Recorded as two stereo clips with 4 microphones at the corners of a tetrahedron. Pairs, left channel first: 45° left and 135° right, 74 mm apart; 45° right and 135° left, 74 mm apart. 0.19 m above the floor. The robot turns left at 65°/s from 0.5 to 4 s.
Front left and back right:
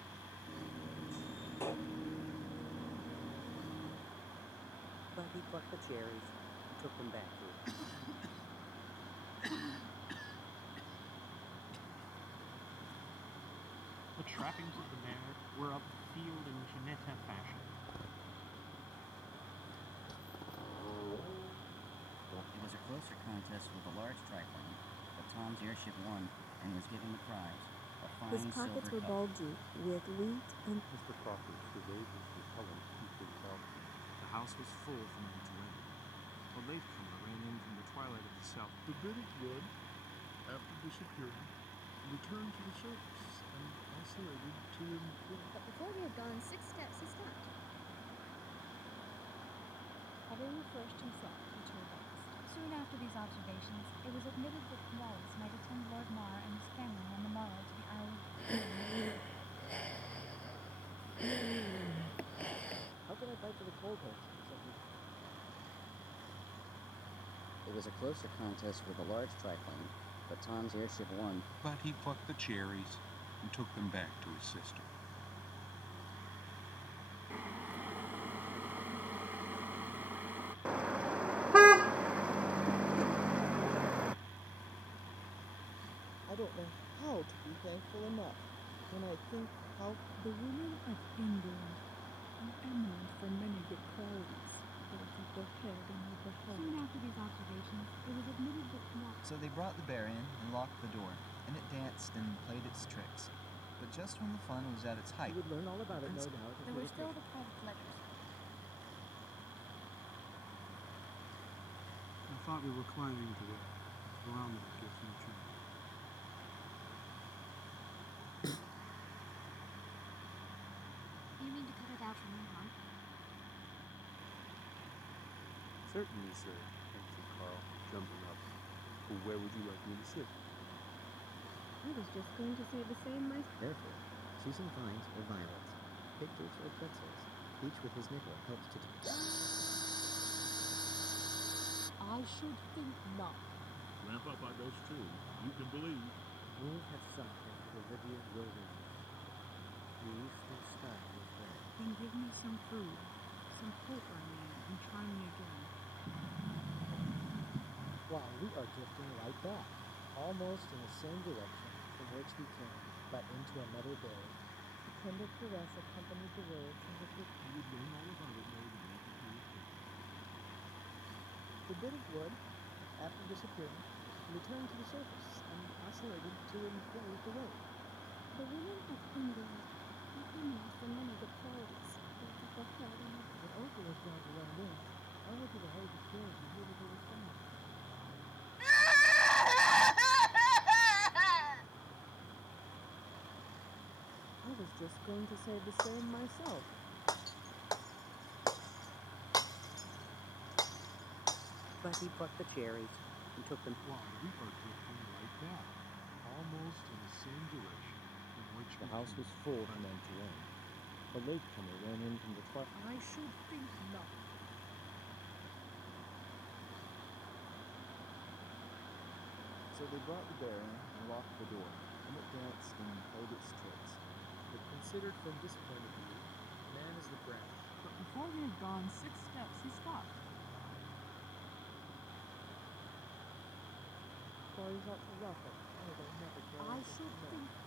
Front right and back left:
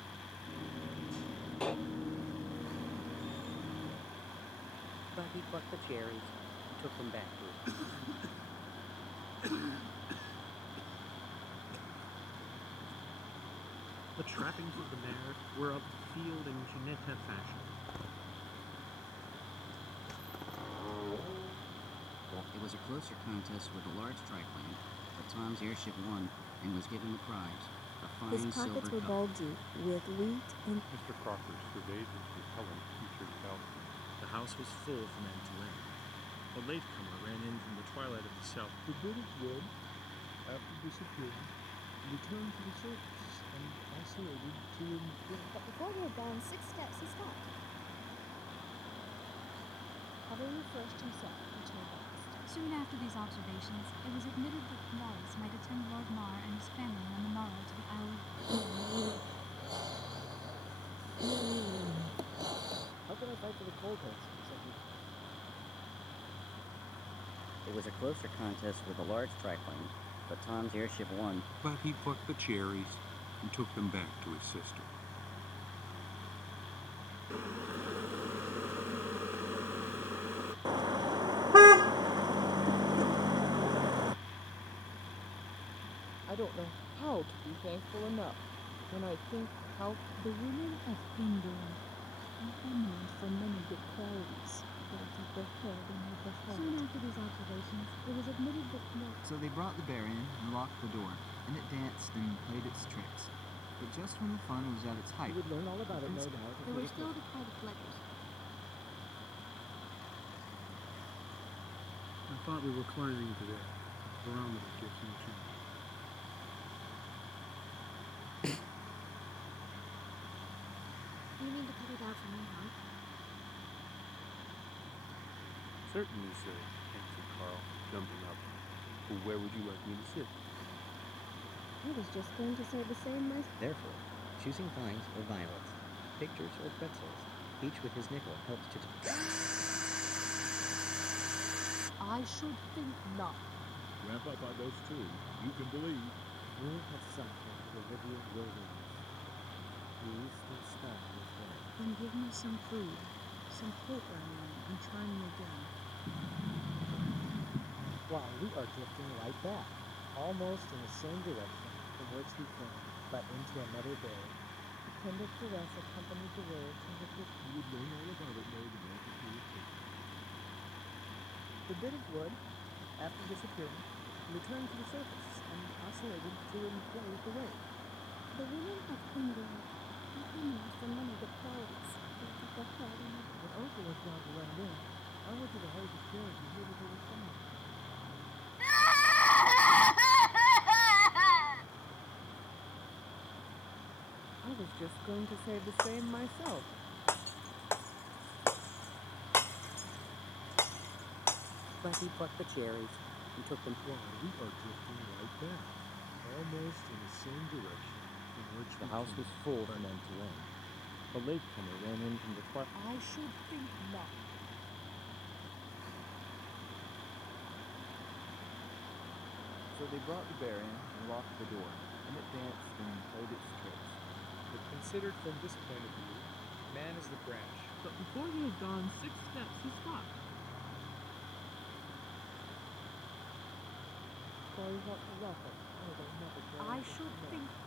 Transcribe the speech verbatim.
But he plucked the cherries and took them back to his The trappings of the mare were of field in Ginetta fashion. It was a closer contest with a large triplane, but Tom's airship won and was given the prize, a fine His pockets were bulgy with wheat and... Mister Crawford surveyed his repellent featured balcony. The house was full from end to end. A latecomer ran in from the twilight of the south. The British then, after disappearing, returned to the surface and oscillated to and fro. But before he had gone six steps, he stopped. Having refreshed himself, he turned back. Soon after these observations, it was admitted that Wallace might attend Lord Mar and his family on the morrow to the Isle of How can I fight for the Coldheads? It was a closer contest with a large triplane, but Tom's airship won. But he plucked the cherries and took them back to his sister. I don't know how to be thankful enough when I think how the women of England are eminent for many good qualities. The head and the heart. Soon after these observations, it was admitted that not. So they brought the bear in and locked the door, and it danced and played its tricks. But just when the fun was at its height, you would learn all about it, no doubt. There were still the private letters. I thought we were climbing to the barometer gives no chance. You mean to cut it out for me, huh? Certainly, sir, answered Carl, jumping up. Well, where would you like me to sit? I was just going to say the same myself. Therefore, choosing vines or violets, pictures or pretzels, each with his nickel helped to... I should think not. Ramp up by those two. You can believe. We have sunk into the Libyan wilderness. The eastern sky is red. Then give me some food, some hope, I mean, and try me again. Wow, we are drifting right back, almost in the same direction from which we came, but into another bay. The tender caress accompanied the words and the good. You would learn all about it, no doubt. The bit of wood, after disappearing, returned to the surface and oscillated to and fro with the wave. The women of England are eminent for many good qualities. The head and the... But Uncle has gone to let in. I went to the house of care to hear that there was someone. I was just going to say the same myself. But he plucked the cherries and took them. Why, we are drifting right back, almost in the same direction from which the house was full from end to end. A latecomer ran in from the twilight. I should think not. So they brought the bear in and locked the door, and it danced and played its tricks. But considered from this point of view, man is the branch. But before he had gone six steps, he stopped. I should think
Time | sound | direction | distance
5.2 | a man speaking | 175° right | ?
7.7 | a cough | 125° left | ?
14.2 | a man speaking | 165° left | ?
17.8 | a door slam | 40° left | ?
22.5 | a man speaking | 155° right | ?
28.3 | a woman speaking | 15° right | ?
30.9 | a man speaking | 50° left | ?
34.2 | a man speaking | 35° left | ?
38.9 | a man speaking | 35° right | ?
45.5 | a woman speaking | 5° right | ?
50.3 | a woman speaking | 115° left | ?
52.5 | a woman speaking | 45° left | ?
58.4 | breathing | 115° left | ?
63.1 | a man speaking | 150° left | ?
67.7 | a man speaking | 25° left | ?
71.6 | a man speaking | 110° left | ?
77.3 | boiling | 170° left | ?
80.7 | a car horn | 150° left | ?
86.3 | a woman speaking | 25° left | ?
90.2 | a woman speaking | 20° right | ?
96.5 | a woman speaking | 70° right | ?
99.2 | a man speaking | 110° left | ?
105.3 | a man speaking | 140° left | ?
106.7 | a woman speaking | 10° left | ?
112.3 | a man speaking | 75° left | ?
118.4 | a snare drum | 35° left | ?
121.4 | a woman speaking | 120° left | ?
125.9 | a man speaking | 85° left | ?
131.8 | a woman speaking | 25° right | ?
133.6 | a man speaking | 145° right | ?
139.0 | a drill | 55° left | ?
142.0 | a woman speaking | 50° left | ?
144.0 | a man speaking | 175° left | ?
146.5 | a man speaking | 160° left | ?
151.8 | a woman speaking | 110° left | ?
156.1 | a sliding door | 165° right | ?
158.1 | a man speaking | 80° left | ?
164.9 | a woman speaking | 105° left | ?
167.4 | a man speaking | 160° left | ?
171.7 | a man speaking | 170° right | ?
178.3 | a woman speaking | 15° left | ?
183.4 | a man speaking | 60° left | ?
188.6 | crying | 20° right | ?
194.4 | a woman speaking | 70° left | ?
195.8 | breaking glass | 10° left | ?
201.8 | a man speaking | 115° left | ?
203.8 | a man speaking | 65° right | ?
208.8 | a man speaking | 70° left | ?
212.8 | a woman speaking | 175° left | ?
219.7 | a man speaking | 65° left | ?
224.7 | a man speaking | 35° left | ?
227.8 | a woman speaking | 10° left | ?
234.6 | a woman speaking | 130° left | ?
236.6 | a woman speaking | 55° left | ?